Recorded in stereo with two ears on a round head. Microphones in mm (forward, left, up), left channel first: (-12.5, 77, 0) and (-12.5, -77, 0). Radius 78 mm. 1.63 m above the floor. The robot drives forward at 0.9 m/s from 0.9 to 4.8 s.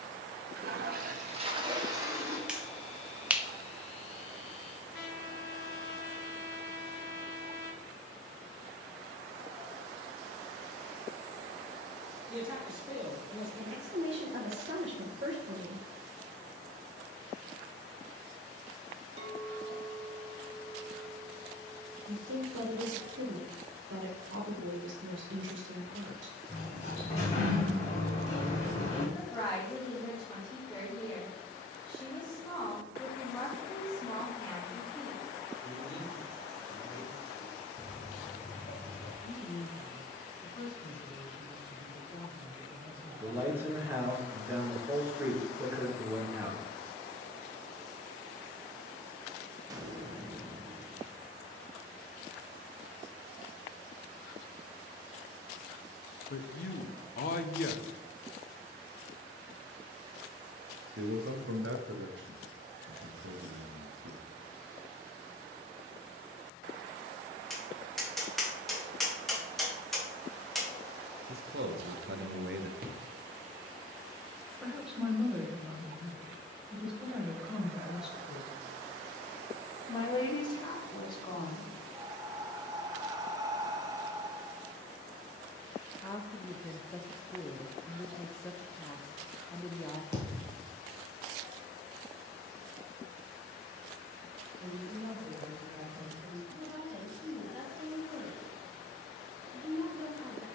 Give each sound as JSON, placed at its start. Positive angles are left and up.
{"t": 0.6, "sound": "a toilet flushing", "side_deg": -65, "distance_m": 0.6}
{"t": 2.5, "sound": "a finger snap", "side_deg": -5, "distance_m": 0.9}
{"t": 4.9, "sound": "a trumpet", "side_deg": 60, "distance_m": 1.1}
{"t": 12.3, "sound": "a man speaking", "side_deg": -10, "distance_m": 3.5}
{"t": 13.6, "sound": "a woman speaking", "side_deg": -40, "distance_m": 1.0}
{"t": 19.2, "sound": "a clink", "side_deg": -40, "distance_m": 1.2}
{"t": 22.1, "sound": "a woman speaking", "side_deg": -80, "distance_m": 1.3}
{"t": 26.5, "sound": "a sliding door", "side_deg": 40, "distance_m": 2.5}
{"t": 29.1, "sound": "a woman speaking", "side_deg": 15, "distance_m": 1.9}
{"t": 35.6, "sound": "a man speaking", "side_deg": 25, "distance_m": 3.5}
{"t": 37.8, "sound": "footsteps", "side_deg": 30, "distance_m": 1.8}
{"t": 39.2, "sound": "a woman speaking", "side_deg": 30, "distance_m": 2.5}
{"t": 43.2, "sound": "a man speaking", "side_deg": -15, "distance_m": 1.4}
{"t": 49.7, "sound": "an explosion", "side_deg": -25, "distance_m": 0.9}
{"t": 56.3, "sound": "a man speaking", "side_deg": 60, "distance_m": 0.8}
{"t": 61.0, "sound": "a man speaking", "side_deg": -85, "distance_m": 0.9}
{"t": 67.5, "sound": "tapping", "side_deg": 0, "distance_m": 1.9}
{"t": 71.3, "sound": "a man speaking", "side_deg": -65, "distance_m": 0.7}
{"t": 72.8, "sound": "a rattle", "side_deg": -60, "distance_m": 1.2}
{"t": 74.6, "sound": "a woman speaking", "side_deg": -5, "distance_m": 1.7}
{"t": 79.9, "sound": "a woman speaking", "side_deg": 30, "distance_m": 1.5}
{"t": 82.0, "sound": "breathing", "side_deg": -20, "distance_m": 0.5}
{"t": 86.0, "sound": "a woman speaking", "side_deg": 15, "distance_m": 0.5}
{"t": 90.1, "sound": "a thud", "side_deg": 20, "distance_m": 1.8}
{"t": 94.6, "sound": "a woman speaking", "side_deg": -20, "distance_m": 2.5}
{"t": 96.5, "sound": "a woman speaking", "side_deg": -15, "distance_m": 3.0}